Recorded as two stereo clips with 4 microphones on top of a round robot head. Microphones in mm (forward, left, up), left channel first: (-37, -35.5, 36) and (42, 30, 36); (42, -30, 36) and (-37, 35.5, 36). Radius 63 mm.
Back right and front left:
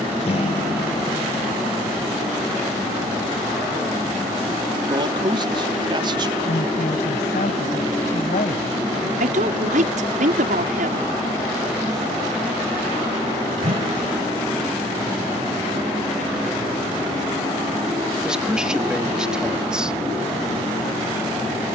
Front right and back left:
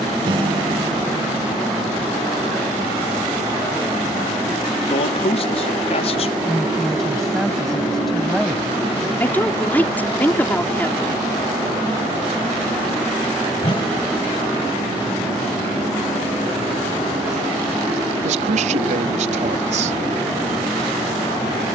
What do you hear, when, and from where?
0.2 s a guitar: 175° right
4.9 s a man speaking: 10° right
6.5 s a woman speaking: 125° right
9.2 s a woman speaking: 35° left
13.6 s a whoosh: 5° left
18.2 s a man speaking: 120° left